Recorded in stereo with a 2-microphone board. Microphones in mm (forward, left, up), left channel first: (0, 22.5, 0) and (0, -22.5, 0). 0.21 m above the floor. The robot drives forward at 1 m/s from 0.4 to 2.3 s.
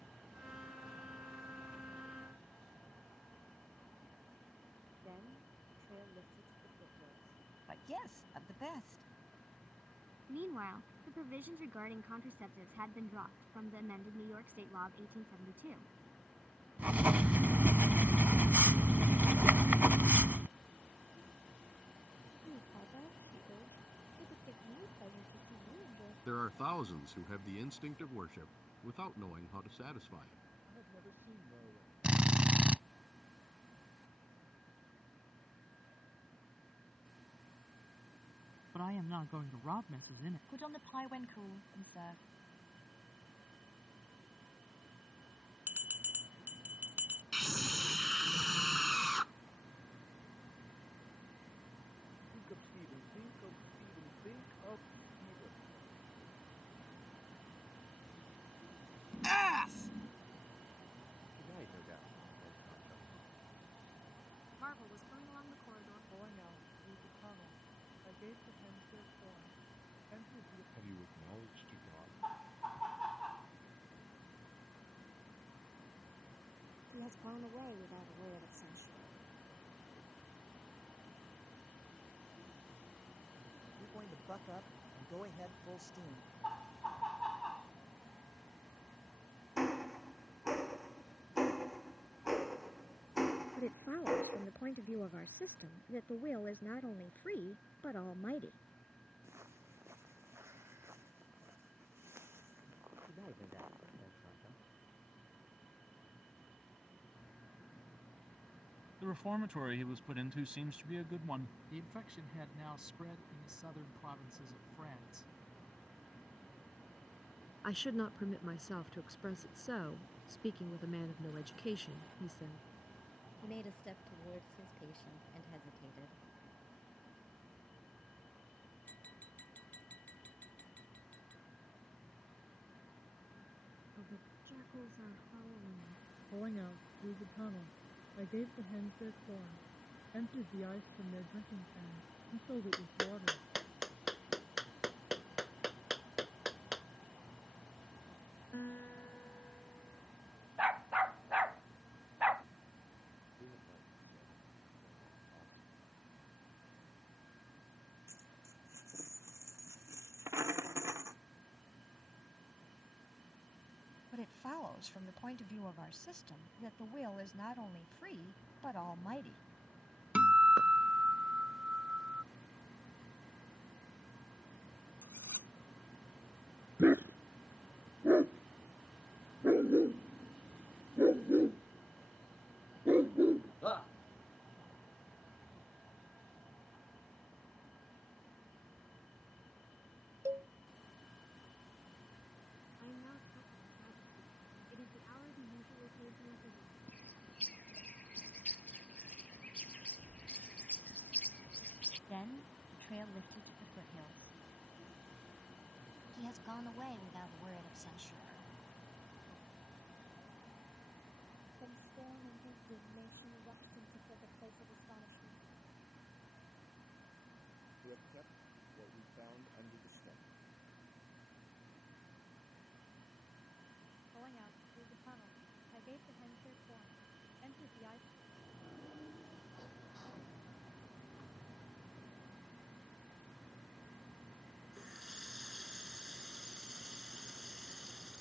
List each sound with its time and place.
5.0 s a woman speaking: 80° right
7.7 s a woman speaking: 10° left (ahead or behind)
10.3 s a woman speaking: 45° right (ahead or behind)
16.8 s writing: 40° right (ahead or behind)
22.4 s a woman speaking: 45° left (ahead or behind)
26.2 s a man speaking: 10° right (ahead or behind)
30.7 s a man speaking: 55° right (ahead or behind)
32.0 s a drill: 25° right (ahead or behind)
38.7 s a woman speaking: 35° right (ahead or behind)
40.5 s a woman speaking: 35° left (ahead or behind)
45.7 s a bell: 35° right (ahead or behind)
47.3 s a scream: 5° left (ahead or behind)
52.3 s a man speaking: 25° left (ahead or behind)
59.1 s a shout: 10° right (ahead or behind)
61.3 s a man speaking: 35° right (ahead or behind)
64.6 s a woman speaking: centre (ahead or behind)
66.1 s a woman speaking: 20° right (ahead or behind)
70.7 s a man speaking: 20° right (ahead or behind)
72.2 s laughter: 5° left (ahead or behind)
76.9 s a woman speaking: 65° right (ahead or behind)
83.8 s a man speaking: 10° left (ahead or behind)
86.4 s laughter: 10° left (ahead or behind)
89.6 s ticking: centre (ahead or behind)
93.6 s a woman speaking: 40° left (ahead or behind)
99.2 s footsteps: 85° right; by 104.0 s 65° right (ahead or behind)
103.0 s a man speaking: 15° right (ahead or behind)
109.0 s a man speaking: 20° right (ahead or behind)
111.7 s a man speaking: 15° right (ahead or behind)
117.6 s a woman speaking: 5° left (ahead or behind)
123.4 s a woman speaking: 20° left (ahead or behind)
128.8 s tapping: 40° left (ahead or behind)
133.9 s a woman speaking: 65° right (ahead or behind)
136.3 s a woman speaking: 35° left (ahead or behind)
142.7 s a clap: 10° right (ahead or behind)
148.5 s a guitar: 50° left (ahead or behind)
150.6 s a dog barking: 30° right (ahead or behind)
153.3 s a man speaking: 35° right (ahead or behind)
158.1 s a dropped coin: 85° right
164.1 s a woman speaking: 15° left (ahead or behind)
170.2 s a guitar: 30° right (ahead or behind)
175.0 s cutlery clinking: 50° left (ahead or behind)
176.8 s a dog barking: 45° right (ahead or behind)
183.6 s a shout: 30° left (ahead or behind)
190.2 s a cowbell: 75° right (ahead or behind)
192.8 s a woman speaking: 40° left (ahead or behind)
196.9 s a bird: 30° left (ahead or behind)
202.1 s a woman speaking: 30° left (ahead or behind)
206.1 s a woman speaking: 15° right (ahead or behind)
211.6 s a woman speaking: 60° right (ahead or behind)
217.8 s a man speaking: 70° right (ahead or behind)
224.1 s a woman speaking: 10° left (ahead or behind)
228.2 s a sliding door: 10° left (ahead or behind)
234.7 s a running tap: 20° right (ahead or behind)